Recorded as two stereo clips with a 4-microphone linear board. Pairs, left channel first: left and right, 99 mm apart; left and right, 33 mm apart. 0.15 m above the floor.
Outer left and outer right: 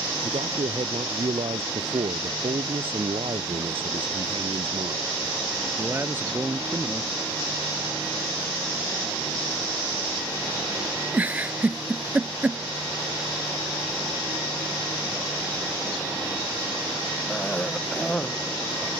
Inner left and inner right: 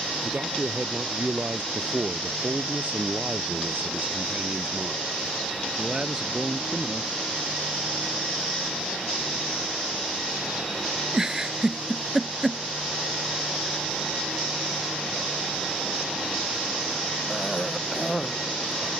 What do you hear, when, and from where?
0.2 s a man speaking: 65° right (ahead or behind)
5.8 s a man speaking: 25° right (ahead or behind)
11.1 s a giggle: 15° right (ahead or behind)
17.3 s a cough: 10° left (ahead or behind)